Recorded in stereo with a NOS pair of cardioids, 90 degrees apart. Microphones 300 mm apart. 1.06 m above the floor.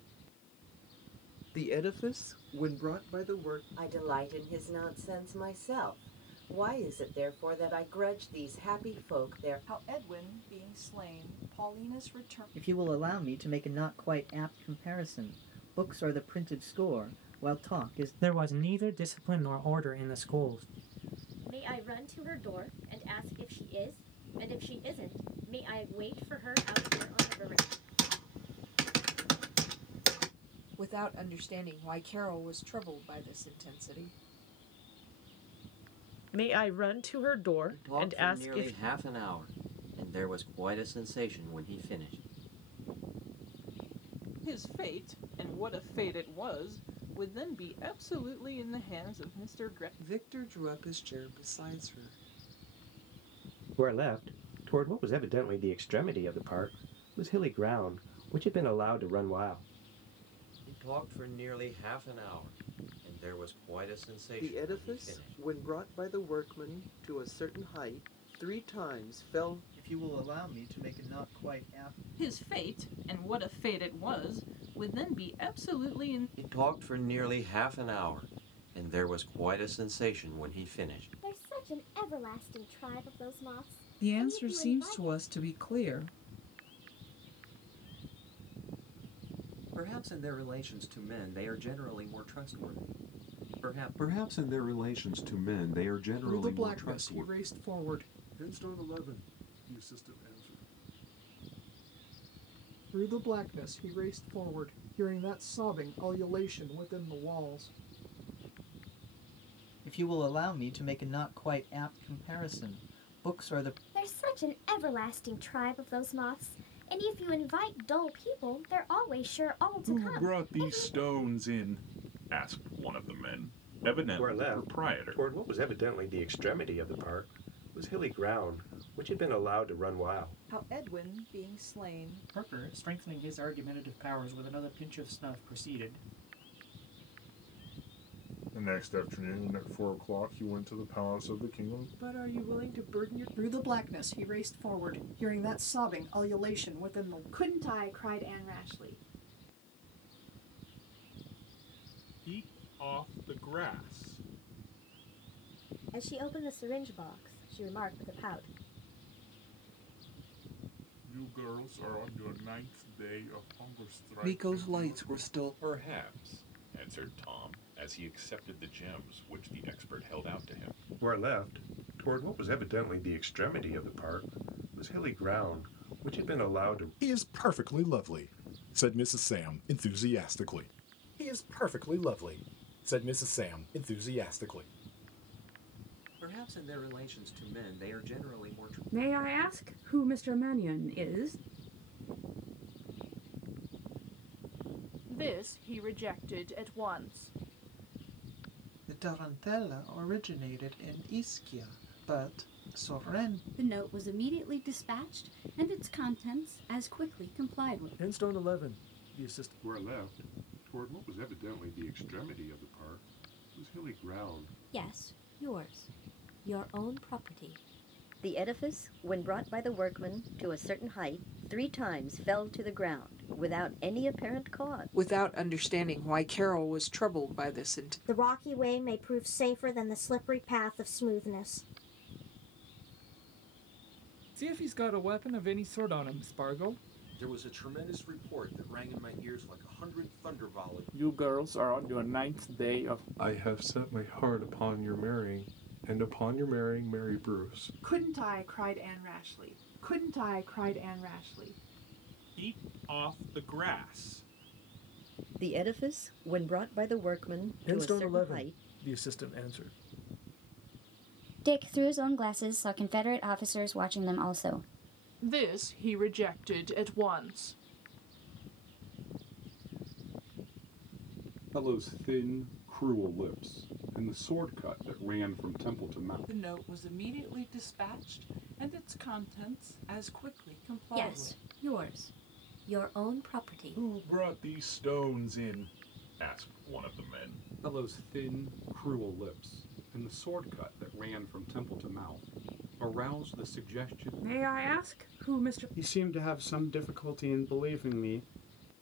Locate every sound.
1.6 s a woman speaking: 40° left, 0.6 m; by 3.7 s 55° right, 1.2 m
3.8 s a woman speaking: 50° right, 1.2 m
9.7 s a woman speaking: 60° right, 1.3 m
12.6 s a man speaking: 30° right, 0.5 m
18.2 s a man speaking: 50° right, 0.5 m
21.5 s a woman speaking: 55° right, 1.4 m
26.6 s typing on a keyboard: 45° right, 0.7 m
30.8 s a woman speaking: 20° right, 1.0 m
36.3 s a woman speaking: 65° left, 0.5 m
37.7 s a man speaking: 50° right, 0.7 m
44.5 s a woman speaking: 10° left, 0.6 m
50.0 s a woman speaking: 45° right, 1.0 m
53.8 s a man speaking: 55° right, 0.5 m
60.7 s a man speaking: 50° right, 1.3 m
64.4 s a woman speaking: 10° left, 0.7 m
69.8 s a man speaking: 60° right, 1.1 m
72.2 s a woman speaking: 45° left, 0.8 m
76.4 s a man speaking: 60° right, 1.1 m
81.2 s a woman speaking: 15° left, 0.6 m
84.0 s a woman speaking: 30° left, 1.1 m
89.8 s a man speaking: 50° right, 1.4 m
94.0 s a man speaking: 55° left, 0.7 m
96.2 s a woman speaking: 45° right, 0.6 m
98.4 s a man speaking: 50° right, 1.4 m
102.9 s a woman speaking: 60° right, 0.6 m
109.8 s a man speaking: 20° left, 1.1 m
114.0 s a woman speaking: 40° left, 0.8 m
119.9 s a man speaking: 45° right, 0.8 m
124.2 s a man speaking: 50° right, 1.1 m
130.5 s a woman speaking: 30° right, 0.8 m
132.3 s a man speaking: 65° right, 1.2 m
138.5 s a man speaking: 30° left, 0.7 m
142.0 s a woman speaking: 40° right, 1.0 m
143.4 s a woman speaking: 35° right, 1.2 m
147.3 s a woman speaking: 50° right, 1.1 m
152.3 s a man speaking: 45° left, 0.5 m
155.9 s a woman speaking: 15° left, 0.6 m
161.1 s a woman speaking: 45° right, 1.4 m
164.2 s a woman speaking: 30° right, 0.8 m
165.6 s a man speaking: 25° right, 1.0 m
171.0 s a man speaking: 40° right, 1.3 m
177.0 s a man speaking: 60° left, 0.6 m
181.2 s a man speaking: 5° left, 0.9 m
186.2 s a man speaking: 40° right, 1.3 m
188.9 s a woman speaking: 35° right, 0.6 m
195.1 s a woman speaking: 5° right, 0.6 m
198.9 s a woman speaking: 60° right, 1.3 m
203.6 s a woman speaking: 40° right, 0.9 m
208.0 s a man speaking: 55° left, 0.6 m
209.6 s a man speaking: 45° right, 1.5 m
214.7 s a woman speaking: 20° left, 0.5 m
218.2 s a woman speaking: 5° right, 0.6 m
225.0 s a woman speaking: straight ahead, 0.7 m
228.1 s a woman speaking: 30° left, 0.6 m
234.4 s a man speaking: 40° right, 0.5 m
237.2 s a man speaking: 60° right, 1.3 m
240.9 s a woman speaking: 15° right, 0.7 m
243.2 s a man speaking: 70° right, 1.0 m
247.8 s a woman speaking: 55° right, 1.1 m
249.8 s a woman speaking: 65° right, 0.6 m
252.4 s a man speaking: 65° right, 0.8 m
255.4 s a woman speaking: 25° right, 0.5 m
257.7 s a man speaking: 45° left, 0.6 m
261.4 s a woman speaking: 15° right, 0.6 m
265.2 s a woman speaking: 70° right, 0.7 m
271.5 s a man speaking: 30° right, 0.8 m
276.3 s a woman speaking: 60° right, 1.3 m
280.9 s a woman speaking: 65° right, 1.1 m
283.8 s a man speaking: 45° right, 1.3 m
287.6 s a man speaking: 55° right, 1.4 m
294.2 s a woman speaking: 40° right, 0.8 m
295.8 s a man speaking: 35° left, 1.0 m